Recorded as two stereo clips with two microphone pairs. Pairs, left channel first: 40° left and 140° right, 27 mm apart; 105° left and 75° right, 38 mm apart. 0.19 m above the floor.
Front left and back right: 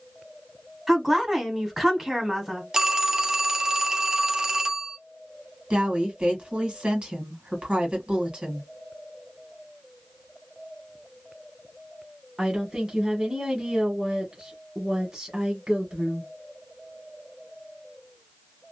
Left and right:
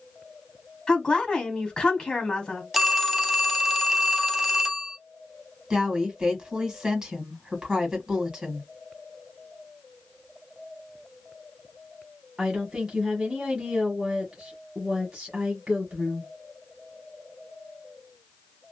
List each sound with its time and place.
0.9 s a woman speaking: 155° left, 1.3 m
2.7 s a phone ringing: 150° right, 0.6 m
5.7 s a woman speaking: 130° right, 1.7 m
12.4 s a woman speaking: 100° right, 1.1 m